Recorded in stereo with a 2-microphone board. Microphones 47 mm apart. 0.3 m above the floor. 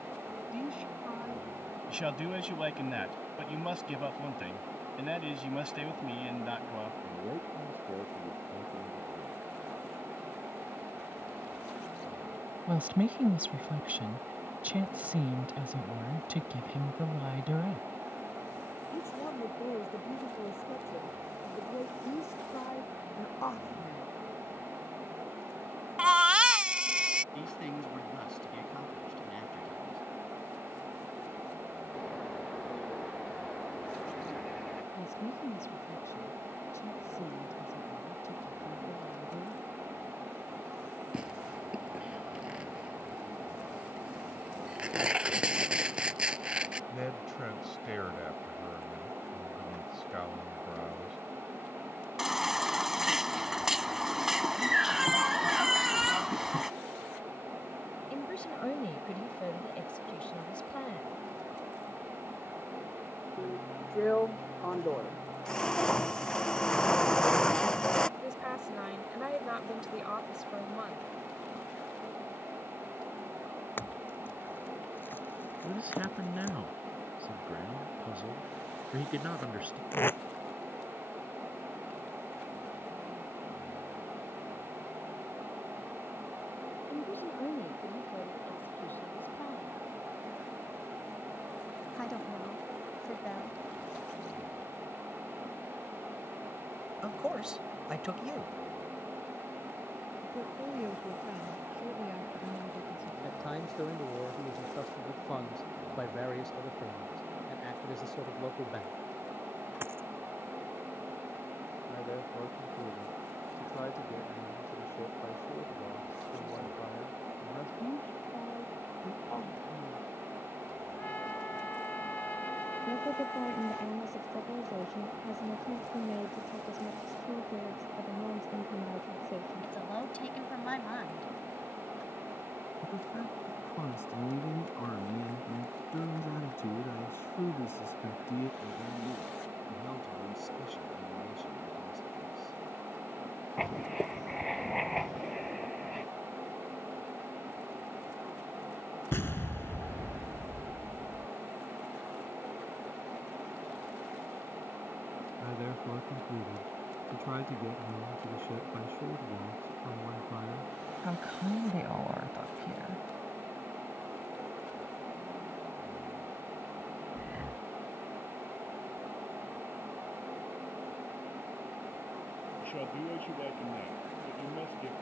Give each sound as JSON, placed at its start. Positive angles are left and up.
{"t": 0.5, "sound": "a woman speaking", "side_deg": -25}
{"t": 1.9, "sound": "a man speaking", "side_deg": -20}
{"t": 7.0, "sound": "a man speaking", "side_deg": -45}
{"t": 12.7, "sound": "a woman speaking", "side_deg": -35}
{"t": 18.9, "sound": "a woman speaking", "side_deg": 70}
{"t": 22.1, "sound": "a woman speaking", "side_deg": 80}
{"t": 26.0, "sound": "a baby crying", "side_deg": -25}
{"t": 27.3, "sound": "a man speaking", "side_deg": 20}
{"t": 31.9, "sound": "a bird", "side_deg": 5}
{"t": 34.9, "sound": "a woman speaking", "side_deg": 80}
{"t": 41.1, "sound": "tearing paper", "side_deg": -25}
{"t": 46.9, "sound": "a man speaking", "side_deg": -10}
{"t": 52.2, "sound": "a baby crying", "side_deg": -10}
{"t": 58.1, "sound": "a woman speaking", "side_deg": 30}
{"t": 63.4, "sound": "a drill", "side_deg": 15}
{"t": 68.2, "sound": "a woman speaking", "side_deg": -20}
{"t": 73.8, "sound": "a clink", "side_deg": 45}
{"t": 75.6, "sound": "a man speaking", "side_deg": -30}
{"t": 79.9, "sound": "tape being pulled", "side_deg": 55}
{"t": 86.9, "sound": "a woman speaking", "side_deg": 45}
{"t": 91.9, "sound": "a woman speaking", "side_deg": 15}
{"t": 97.0, "sound": "a man speaking", "side_deg": -20}
{"t": 100.2, "sound": "a woman speaking", "side_deg": -25}
{"t": 103.2, "sound": "a man speaking", "side_deg": 10}
{"t": 109.8, "sound": "a dropped coin", "side_deg": -60}
{"t": 111.9, "sound": "a man speaking", "side_deg": 70}
{"t": 117.8, "sound": "a woman speaking", "side_deg": 45}
{"t": 121.0, "sound": "a trumpet", "side_deg": 40}
{"t": 122.9, "sound": "a woman speaking", "side_deg": 0}
{"t": 129.6, "sound": "a woman speaking", "side_deg": 30}
{"t": 132.8, "sound": "a man speaking", "side_deg": 65}
{"t": 138.6, "sound": "a man speaking", "side_deg": 0}
{"t": 143.6, "sound": "writing", "side_deg": 0}
{"t": 149.1, "sound": "an explosion", "side_deg": 65}
{"t": 155.4, "sound": "a man speaking", "side_deg": -65}
{"t": 161.0, "sound": "a woman speaking", "side_deg": -30}
{"t": 167.2, "sound": "breathing", "side_deg": -30}
{"t": 172.6, "sound": "a man speaking", "side_deg": 35}